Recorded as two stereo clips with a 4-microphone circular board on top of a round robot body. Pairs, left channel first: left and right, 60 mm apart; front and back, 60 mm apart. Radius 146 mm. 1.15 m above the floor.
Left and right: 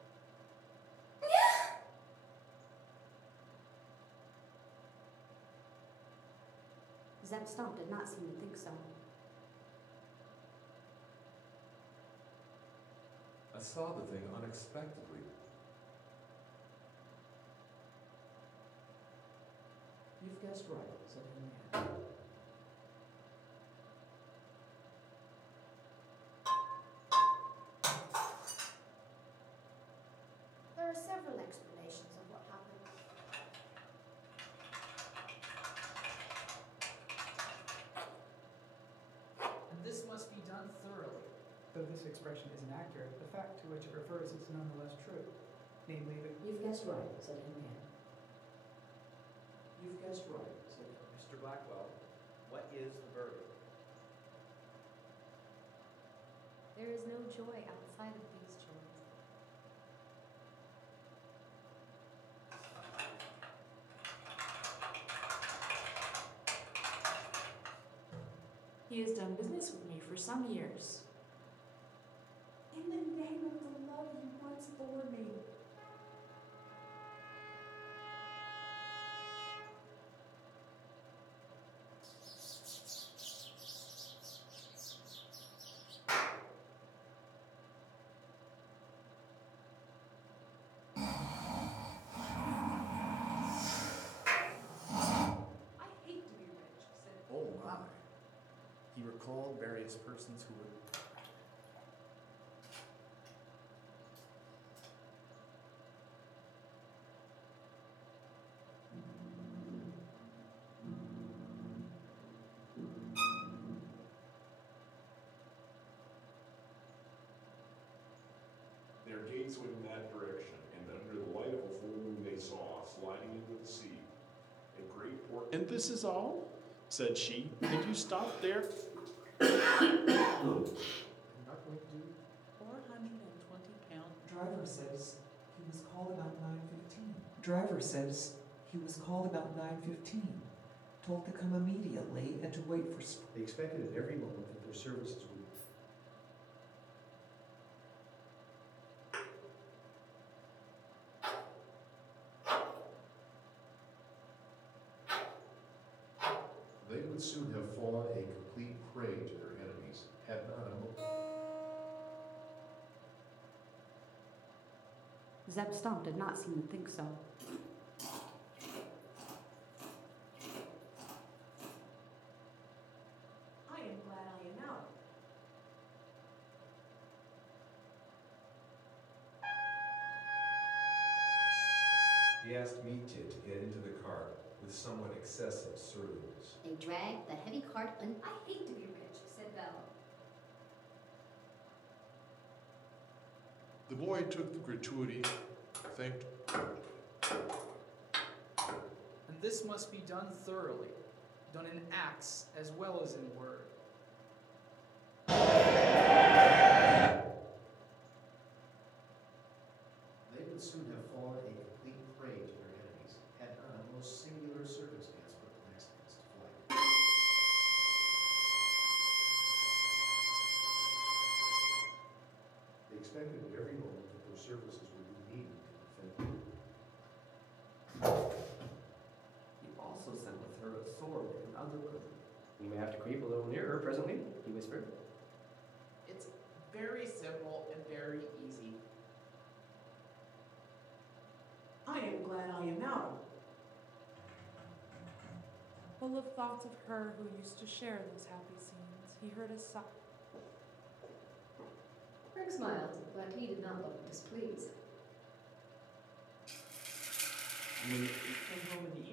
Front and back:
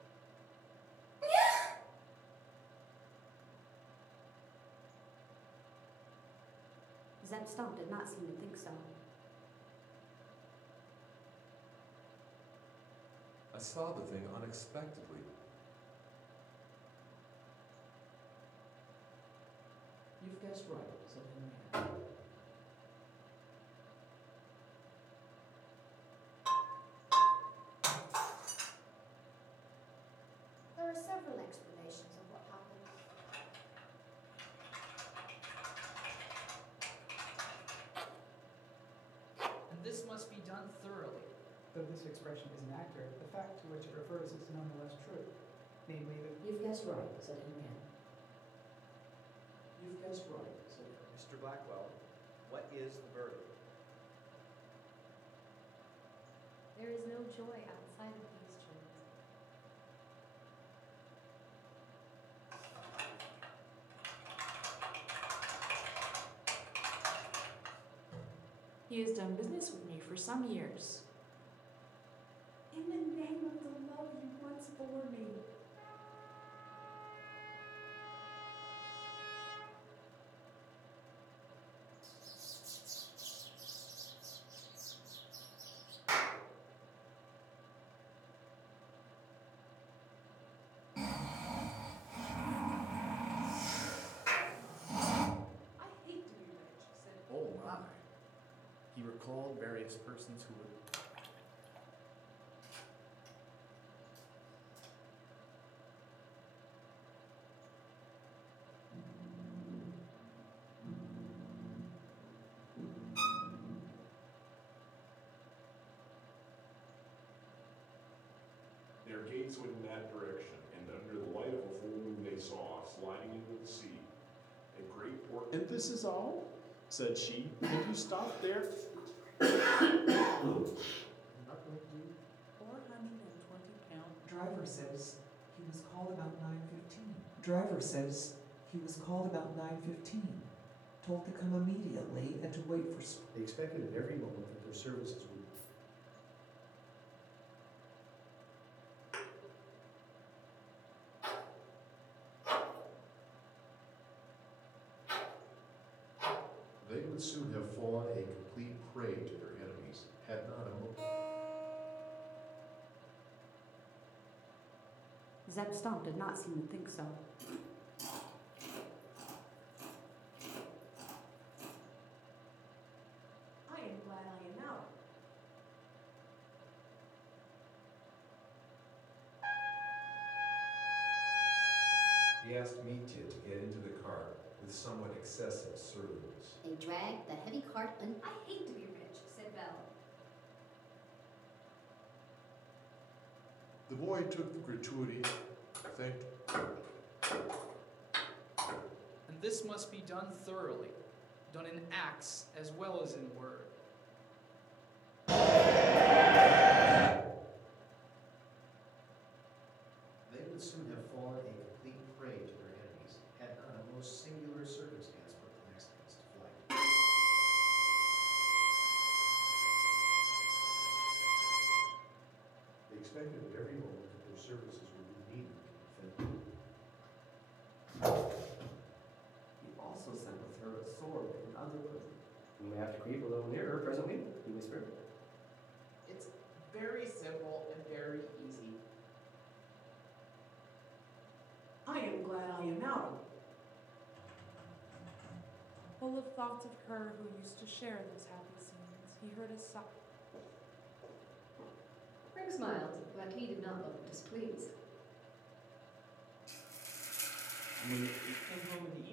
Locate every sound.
1.2 s a gasp: 120° right, 1.4 m
7.2 s a woman speaking: 130° right, 0.6 m
13.5 s a man speaking: 140° left, 0.7 m
20.2 s a woman speaking: 110° right, 0.7 m
21.7 s knocking: 40° right, 1.8 m
26.4 s breaking glass: 105° right, 1.5 m
30.8 s a woman speaking: 40° right, 0.7 m
32.9 s typing on a keyboard: 5° left, 0.8 m
38.0 s a zipper: 85° left, 0.6 m
39.7 s a man speaking: 75° left, 0.8 m
41.7 s a man speaking: 40° right, 0.8 m
46.4 s a woman speaking: 65° right, 1.5 m
49.8 s a woman speaking: 25° right, 1.8 m
51.1 s a man speaking: 145° left, 0.7 m
56.8 s a woman speaking: 50° right, 0.5 m
62.5 s typing on a keyboard: 135° right, 0.8 m
68.9 s a woman speaking: 130° left, 0.7 m
72.7 s a woman speaking: 120° right, 0.9 m
75.8 s a trumpet: 25° left, 1.2 m
82.0 s a bird: 170° left, 0.7 m
86.1 s a clap: 150° left, 0.6 m
91.0 s snoring: 90° right, 0.6 m
94.3 s a clap: 40° right, 1.9 m
95.8 s a woman speaking: 160° right, 1.2 m
97.3 s a man speaking: 125° right, 0.5 m
100.9 s a splash: 95° left, 0.6 m
102.6 s a camera shutter: 175° left, 1.3 m
108.9 s a phone buzzing: 50° right, 2.0 m
113.2 s a violin: 25° right, 2.0 m
119.0 s a man speaking: 120° right, 1.1 m
125.5 s a man speaking: 5° right, 0.5 m
127.6 s a cough: straight ahead, 0.9 m
131.3 s a man speaking: 10° right, 0.6 m
132.6 s a woman speaking: 20° left, 0.7 m
134.2 s a woman speaking: 65° right, 1.7 m
137.4 s a woman speaking: 30° left, 1.3 m
143.3 s a man speaking: 170° left, 0.9 m
145.5 s a dropped coin: straight ahead, 0.6 m
149.1 s a thud: 35° left, 0.7 m
151.2 s a zipper: 25° right, 2 m
156.8 s a man speaking: 100° right, 1.6 m
161.0 s a guitar: 80° right, 1.1 m
165.5 s a woman speaking: 35° right, 0.5 m
167.4 s chewing: 165° right, 1.1 m
173.7 s a woman speaking: 165° left, 1.4 m
179.4 s a trumpet: 170° right, 0.8 m
182.4 s a man speaking: 170° right, 1.3 m
186.6 s a woman speaking: 165° right, 0.8 m
188.2 s a woman speaking: 75° right, 1.6 m
193.9 s a man speaking: 10° left, 0.7 m
195.2 s chopping: 5° right, 1.5 m
199.3 s a man speaking: 95° right, 0.5 m
205.3 s a shout: 165° left, 1.3 m
210.2 s a man speaking: 90° right, 1.5 m
216.7 s a violin: 100° right, 0.9 m
222.9 s a man speaking: 5° right, 1.1 m
226.2 s a thud: 125° right, 1.3 m
229.6 s a man speaking: 30° right, 1.1 m
232.6 s a man speaking: 15° right, 0.6 m
236.1 s a woman speaking: 5° right, 0.9 m
241.9 s a woman speaking: 135° right, 1.3 m
244.2 s typing on a keyboard: 65° right, 1.9 m
246.0 s a woman speaking: 40° right, 0.5 m
249.9 s footsteps: 145° right, 1.4 m; by 252.2 s 50° right, 2 m
252.3 s a woman speaking: 70° right, 1.3 m
256.5 s frying: 10° left, 0.7 m
257.8 s a man speaking: 175° left, 1.2 m